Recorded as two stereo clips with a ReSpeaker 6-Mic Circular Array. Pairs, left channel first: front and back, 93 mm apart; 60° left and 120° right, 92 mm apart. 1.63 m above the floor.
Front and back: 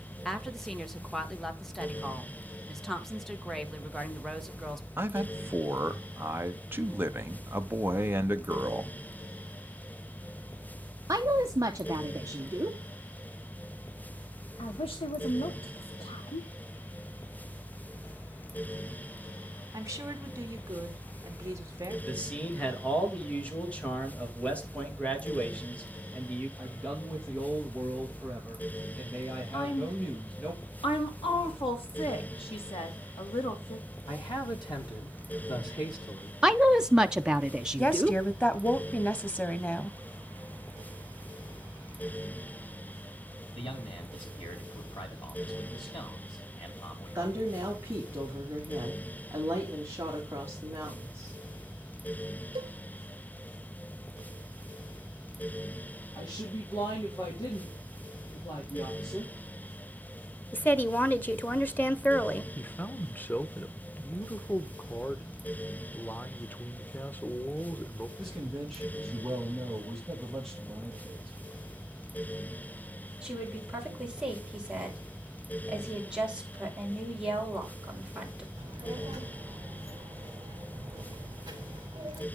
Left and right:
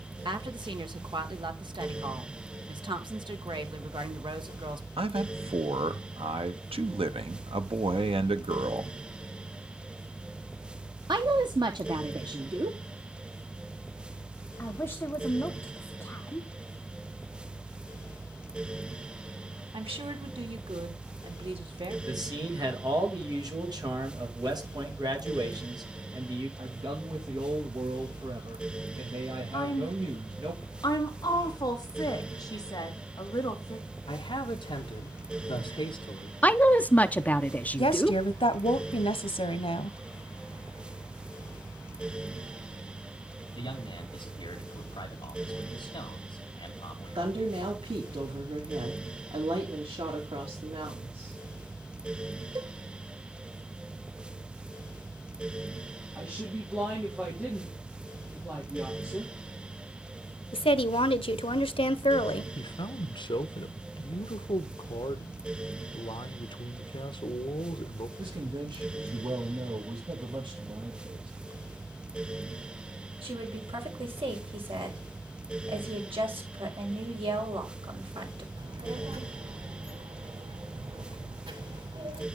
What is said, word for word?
After the seniors had quietly left the study hall, Miss Thompson stood gravely regarding the rows of girls. I've had four, I, two living, a boy and a girl. I know as much about it as you do. I wish there was a note this time. I'm sure it would do you good. I believe it's very good. The scene had all the usual charm of West Point graduations, and the I've done with the old world forever, and may I have I'm, no news. Nope. I'm awful sick, she said, a little thick. I have attempted, thus hastily. I know as much about it as you yes, do. Yes, dear, but that won't be necessary now. The young man disappeared into a private office with the stones, and Mom went. Thunder now peaked over her head, and lightning shot across the mountains. I should be blind if I didn't, replied the officer. He said he wanted you to understand thoroughly. He found himself in a beautiful garden lying between the castle walls and both. This convention, as you well know, was never much to my taste. She would be perfectly safe, he said, as he had just put a new Yale lock on the front door.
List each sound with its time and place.
0.2 s a woman speaking: 90° right, 1.5 m
5.0 s a man speaking: 115° right, 1.1 m
11.1 s a woman speaking: 135° right, 0.8 m
14.6 s a woman speaking: 5° right, 1.3 m
19.7 s a woman speaking: 125° right, 2.5 m
22.1 s a man speaking: 75° right, 3 m
26.6 s a man speaking: 85° right, 2 m
29.5 s a woman speaking: 15° left, 2.5 m
34.1 s a man speaking: 35° left, 1.5 m
36.4 s a woman speaking: 110° left, 0.5 m
37.8 s a woman speaking: 75° left, 1.2 m
43.5 s a man speaking: 20° left, 2.5 m
47.1 s a woman speaking: 115° right, 3 m
52.5 s a cowbell: 155° right, 1.1 m
56.1 s a woman speaking: 45° right, 3.5 m
60.5 s a woman speaking: 70° left, 1.0 m
62.5 s a man speaking: 65° left, 1.0 m
68.2 s a man speaking: 85° right, 3 m
73.2 s a woman speaking: 100° right, 5 m
78.5 s a child speaking: 125° right, 3.5 m